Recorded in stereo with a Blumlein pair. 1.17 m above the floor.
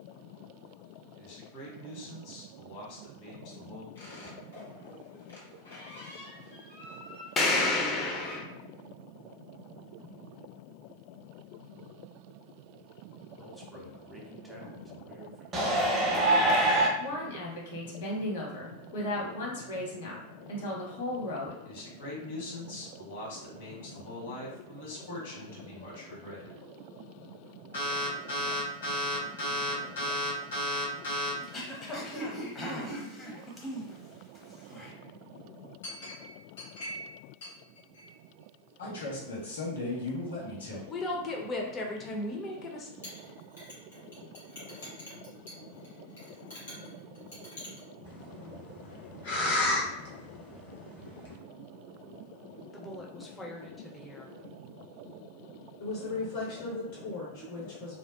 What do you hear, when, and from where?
1.2 s a man speaking: 45° left, 0.9 m
4.0 s a squeak: 70° left, 1.3 m
7.4 s an explosion: 20° left, 0.5 m
13.4 s a man speaking: 5° right, 0.7 m
15.5 s a shout: 25° right, 0.8 m
17.0 s a woman speaking: 55° left, 1.0 m
21.6 s a man speaking: 60° left, 1.1 m
27.7 s an alarm: 70° left, 1.2 m
31.4 s throat clearing: 20° left, 0.7 m
35.8 s a clink: 65° left, 1.0 m
38.8 s a man speaking: 65° left, 1.1 m
40.9 s a woman speaking: 25° left, 0.6 m
43.0 s a clink: 65° left, 1.2 m
48.0 s breathing: 65° left, 1.1 m
52.7 s a woman speaking: 10° left, 0.6 m
55.8 s a woman speaking: 60° left, 0.8 m